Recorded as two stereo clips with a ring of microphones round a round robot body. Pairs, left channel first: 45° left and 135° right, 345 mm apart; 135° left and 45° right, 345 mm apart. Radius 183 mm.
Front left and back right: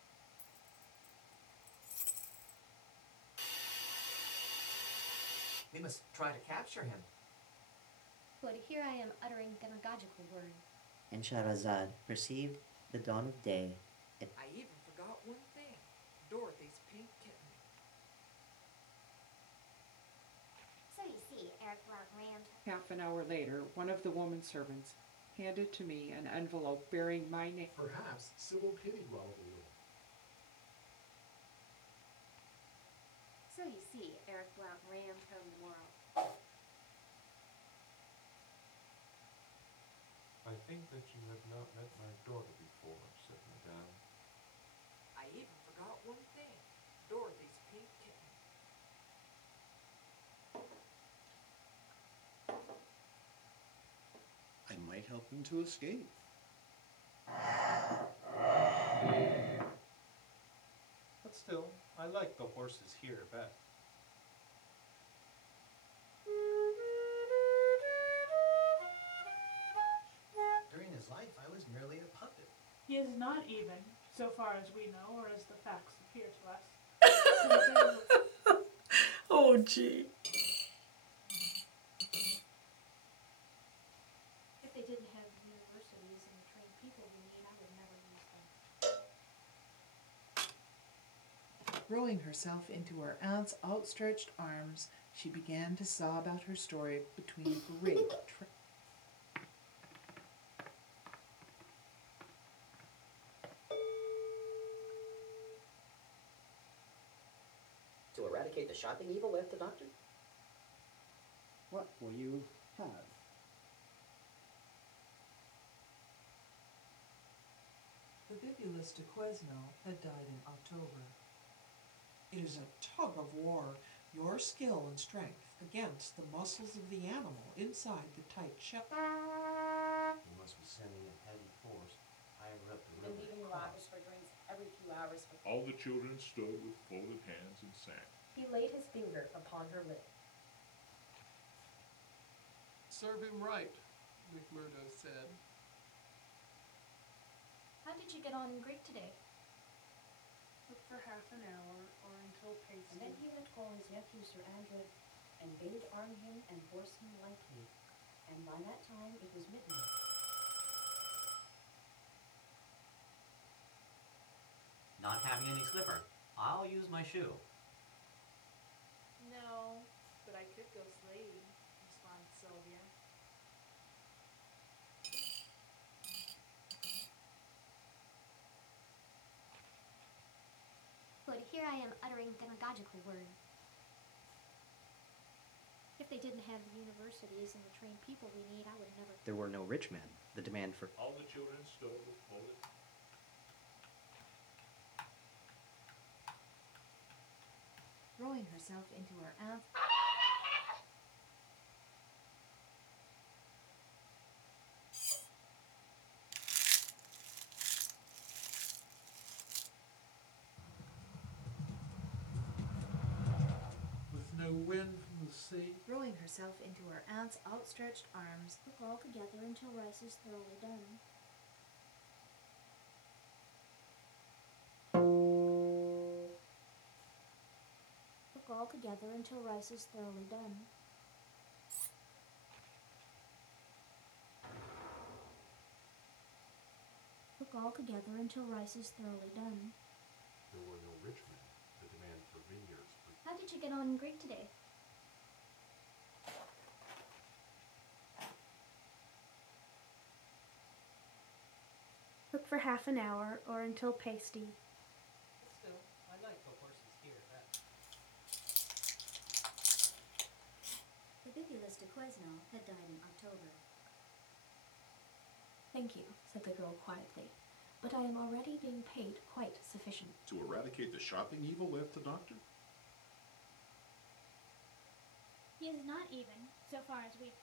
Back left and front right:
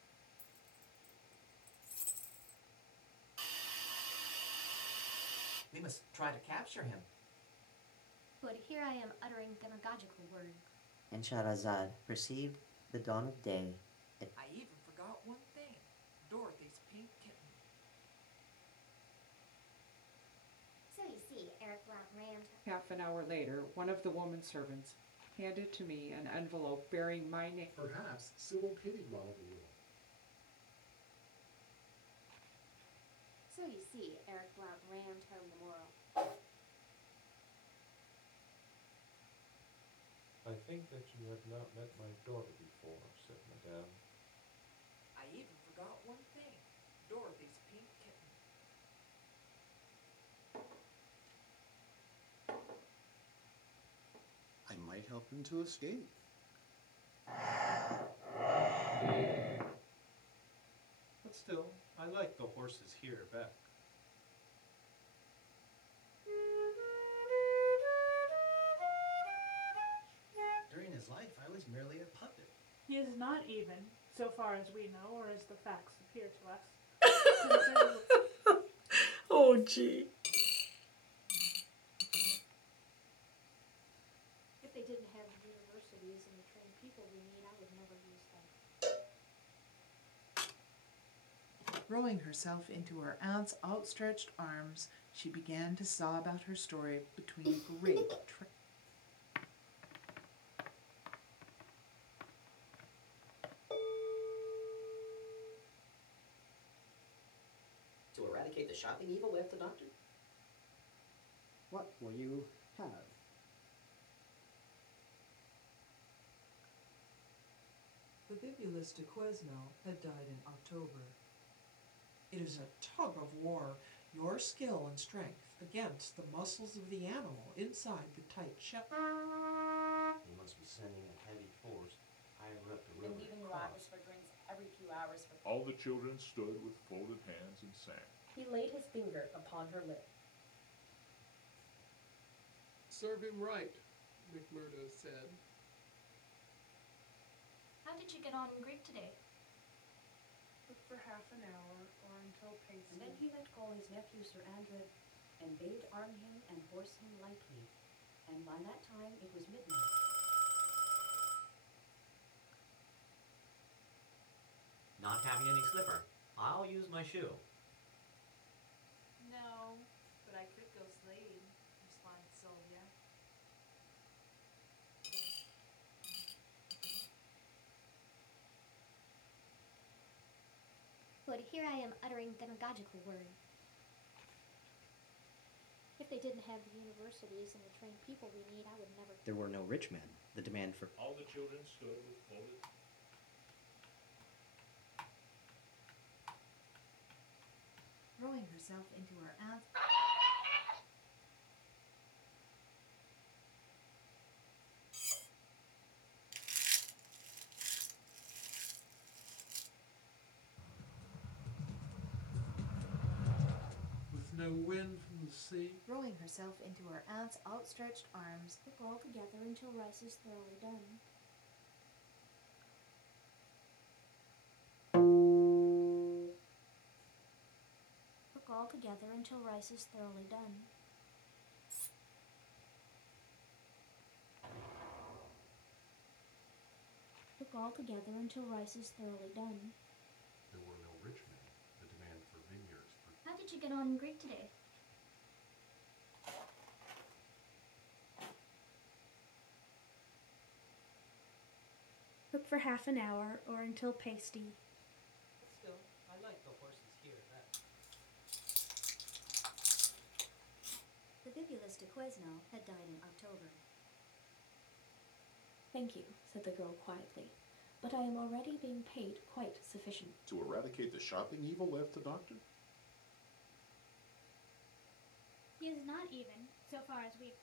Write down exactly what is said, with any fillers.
We must try to capture him. But here I am uttering demagogical words. And Shahrazad perceived the dawn of day. It I even forgot one thing. Dorothy's pink kitten. So you see, Eric Blount ran. Half an hour later, one of the woman servants handed to me an envelope bearing my name. Perhaps Sybil pitied Ronald a little. So you see, Eric Blount ran home the moral. I think that you have not met my daughter before, said Madame. I even forgot one thing. Dorothy's pink kitten. I might help him to escape. But still, I like the horses here best. During his life, I was merely a puppet. He is not even, so far as we know, or as the facts appear to us. Oh, gee. If they didn't have universities and the trained people we need, I would never lose them. Throwing herself into her aunt's outstretched arms, she began to sob out her story between great tra- To eradicate the shopping evil, asked the doctor. What will you have? The bibulus de Quesnel had died in October. It is a tug of war, your skill and strength against the muscles of the animal inside the tight shell. You must be sending a heavy force higher up the river. The meeting arrives for drinks every few hours. For All the children stood with folded hands and sang. He laid his finger upon her lip. Serve him right, McMurdo said. How did you get on in Greek today? For half an hour, or until Pacey. And then he let call his nephew Sir Andred, and bade arm him and horse him lightly. And by that time it was midnight. Not having any slipper. I'll use my shoe. No, but I could go sleigh, responded Sylvia. But here I am uttering demagogical words. If they didn't have the universities and the trained people we need, I would never... There were no rich men. The demand for... All the children stood with folded... Throwing herself into her aunt's... No wind from the sea. Throwing herself into her aunt's outstretched arms. Look all together until rice is thoroughly done. Look all together until rice is thoroughly done. Look all together until rice is thoroughly done. There were no rich men. The demand for vineyards. How did you get on in Greek today? Look for half an hour, or until pasty. Still, I like the horses here best. The bibulus de Quesnel had died in October. Thank you, said the girl quietly, but I am already being paid quite sufficient. To eradicate the shopping evil, asked the doctor? He is not even, so far as we...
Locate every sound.
0.4 s keys jangling: 60° left, 0.8 m
3.4 s a hiss: 5° right, 1.2 m
5.7 s a man speaking: 65° left, 2.5 m
8.4 s a woman speaking: 80° right, 1.0 m
11.1 s a man speaking: 160° right, 0.8 m
14.4 s a woman speaking: 10° right, 1.1 m
20.9 s a woman speaking: 75° left, 2 m
22.7 s a woman speaking: 90° right, 0.7 m
27.8 s a man speaking: 15° left, 2.5 m
33.5 s a woman speaking: 25° left, 1.1 m
36.1 s a whoosh: 40° left, 1.8 m
40.4 s a man speaking: 30° left, 1.7 m
45.1 s a woman speaking: 75° left, 1.9 m
50.5 s a clink: 85° right, 0.7 m
54.7 s a man speaking: 110° right, 0.7 m
57.3 s breathing: 50° left, 2 m
61.2 s a man speaking: 30° right, 1.4 m
66.3 s a flute: 90° right, 1.0 m
70.7 s a man speaking: 70° left, 2 m
72.9 s a woman speaking: 35° left, 1.4 m
77.0 s a giggle: 135° right, 0.9 m
80.2 s a dropped coin: 120° left, 0.8 m
84.6 s a woman speaking: 45° left, 2 m
88.8 s a cowbell: 120° right, 1.5 m
90.4 s a crack: 175° right, 0.8 m
91.9 s a woman speaking: 100° left, 0.9 m
97.4 s a giggle: 70° left, 2.0 m
99.3 s typing on a keyboard: 135° left, 0.5 m
103.7 s a bell: 55° left, 3 m
108.1 s a man speaking: 155° left, 1.6 m
111.7 s a man speaking: 170° right, 0.9 m
118.3 s a woman speaking: 35° left, 2 m
122.3 s a woman speaking: 85° right, 1.3 m
128.9 s a trumpet: 10° right, 1.3 m
130.2 s a man speaking: 35° left, 2.5 m
132.9 s a woman speaking: 45° left, 3 m
135.4 s a man speaking: 65° left, 0.9 m
138.4 s a woman speaking: 35° left, 2.5 m
142.9 s a woman speaking: 105° right, 1.1 m
147.8 s a woman speaking: 125° left, 1.7 m
150.7 s a woman speaking: 40° left, 3 m
152.9 s a woman speaking: 45° left, 3 m
159.7 s a phone ringing: 10° left, 1.6 m
165.0 s a man speaking: 10° left, 2.5 m
169.2 s a woman speaking: 140° left, 1.6 m
175.0 s a dropped coin: 175° left, 0.9 m
181.3 s a woman speaking: 70° left, 0.9 m
186.0 s a woman speaking: 115° right, 0.9 m
189.3 s a man speaking: 140° left, 0.7 m
191.0 s a man speaking: 20° left, 2.5 m
192.6 s typing on a keyboard: 45° left, 1.0 m
198.2 s a woman speaking: 135° left, 1.2 m
199.7 s a scream: 10° left, 1.8 m
204.9 s cutlery clinking: 45° left, 3 m
206.3 s chewing: 110° right, 0.7 m
210.6 s a rattle: 90° left, 0.6 m
214.1 s a man speaking: 90° left, 1.8 m
215.9 s a woman speaking: 115° right, 1.2 m
218.7 s a woman speaking: 5° left, 1.1 m
224.9 s a guitar: 145° left, 1.0 m
228.3 s a woman speaking: 125° left, 0.9 m
231.7 s cutlery clinking: 125° right, 1.4 m
234.4 s an explosion: 15° left, 1.6 m
237.4 s a woman speaking: 160° right, 0.8 m
240.5 s a man speaking: 50° left, 3 m
243.2 s a woman speaking: 60° right, 1.0 m
246.1 s footsteps: 30° right, 1.0 m; by 248.4 s 70° left, 0.8 m
252.3 s a woman speaking: 145° left, 0.9 m
255.4 s a man speaking: 30° left, 2.5 m
257.5 s chewing: 60° left, 1.7 m
261.2 s a woman speaking: 135° right, 1.4 m
265.7 s a woman speaking: 65° left, 1.4 m
270.3 s a man speaking: 60° left, 1.0 m
275.6 s a woman speaking: 165° left, 1.4 m